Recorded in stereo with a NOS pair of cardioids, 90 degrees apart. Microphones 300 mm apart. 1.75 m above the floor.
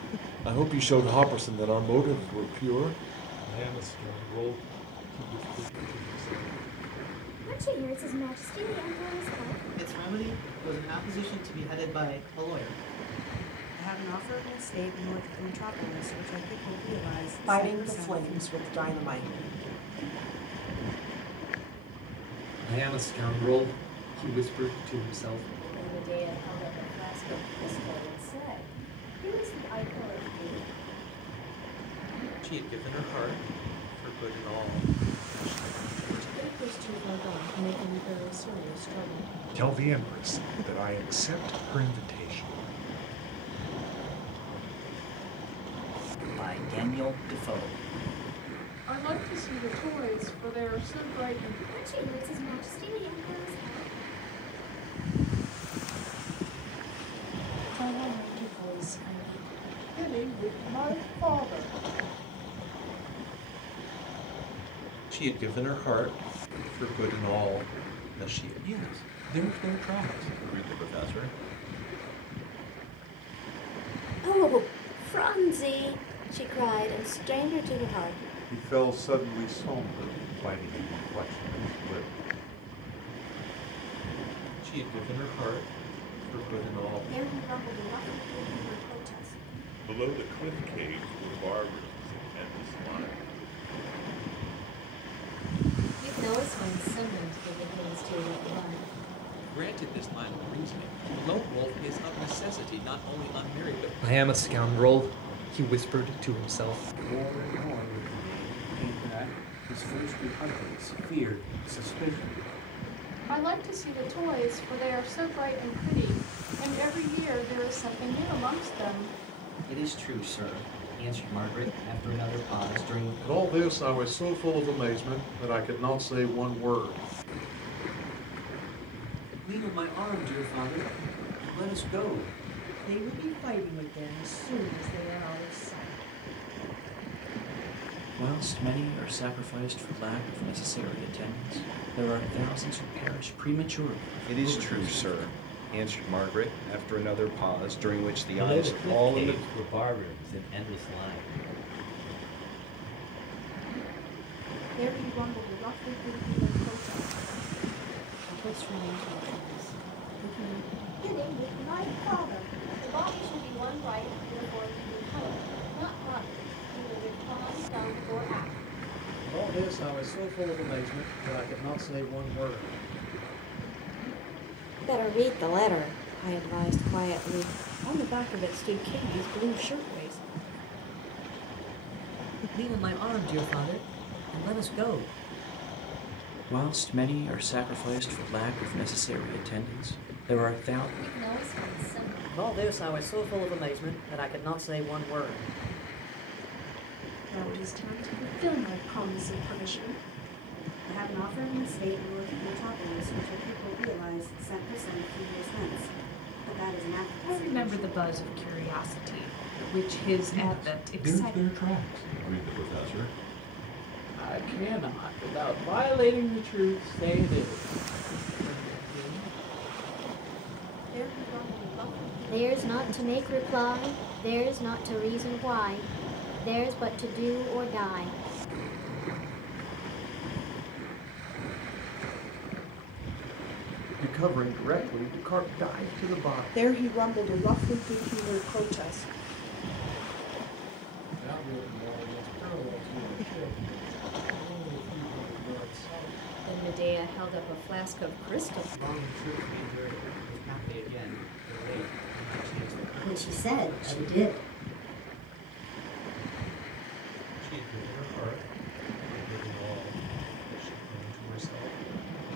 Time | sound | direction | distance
0.5 | a man speaking | 25° right | 0.5 m
3.5 | a man speaking | 25° left | 1.1 m
7.5 | a woman speaking | 10° left | 0.9 m
9.8 | a man speaking | 60° right | 1.6 m
13.8 | a woman speaking | 55° left | 0.6 m
17.5 | a woman speaking | 15° right | 0.9 m
22.7 | a man speaking | 40° right | 1.3 m
25.7 | a woman speaking | 30° right | 1.4 m
32.4 | a man speaking | 45° left | 0.6 m
36.4 | a woman speaking | 45° right | 0.7 m
39.5 | a man speaking | 60° right | 0.6 m
46.4 | a man speaking | straight ahead | 0.8 m
48.9 | a woman speaking | 45° right | 1.6 m
51.7 | a woman speaking | 35° right | 1.4 m
57.7 | a woman speaking | 20° right | 1.3 m
59.6 | a woman speaking | 25° right | 1.5 m
65.1 | a man speaking | 35° left | 0.8 m
68.6 | a man speaking | 60° right | 0.6 m
74.2 | a woman speaking | 25° left | 0.6 m
78.5 | a man speaking | 10° left | 0.7 m
84.6 | a man speaking | 65° right | 1.0 m
87.1 | a woman speaking | 60° right | 1.5 m
89.9 | a man speaking | 25° right | 0.5 m
96.0 | a woman speaking | 35° right | 1.8 m
99.5 | a man speaking | 55° left | 0.5 m
104.0 | a man speaking | 35° right | 0.5 m
107.0 | a man speaking | 10° right | 1.0 m
113.3 | a woman speaking | 10° right | 1.3 m
119.7 | a man speaking | 55° right | 1.5 m
123.2 | a man speaking | 5° right | 0.7 m
129.4 | a man speaking | 45° right | 1.4 m
132.9 | a woman speaking | 35° right | 0.8 m
138.2 | a man speaking | 25° right | 0.7 m
144.3 | a man speaking | 40° right | 0.5 m
148.4 | a man speaking | 25° left | 1.2 m
154.8 | a woman speaking | 30° right | 0.9 m
158.3 | a woman speaking | 40° right | 1.0 m
160.8 | a woman speaking | 45° left | 0.7 m
162.8 | a woman speaking | 40° right | 1.7 m
169.2 | a man speaking | 15° left | 1.1 m
174.9 | a woman speaking | 20° left | 0.5 m
177.8 | a woman speaking | 25° right | 0.7 m
182.6 | a man speaking | 55° right | 0.7 m
186.5 | a man speaking | 40° left | 0.6 m
191.0 | a woman speaking | 30° right | 1.2 m
192.3 | a man speaking | 5° left | 0.6 m
197.3 | a woman speaking | 45° right | 1.3 m
200.9 | a woman speaking | 30° right | 1.2 m
207.2 | a woman speaking | 55° left | 0.8 m
210.3 | a man speaking | 40° right | 1.9 m
214.2 | a woman speaking | 15° left | 0.6 m
220.9 | a woman speaking | 15° right | 1.0 m
222.3 | a woman speaking | 5° right | 0.6 m
234.0 | a man speaking | 55° right | 0.8 m
236.6 | a woman speaking | 25° left | 0.8 m
241.2 | a man speaking | 70° right | 1.4 m
246.5 | a woman speaking | 50° right | 0.6 m
248.7 | a man speaking | 35° right | 1.7 m
253.0 | a woman speaking | 60° right | 1.5 m
257.4 | a man speaking | 40° right | 1.6 m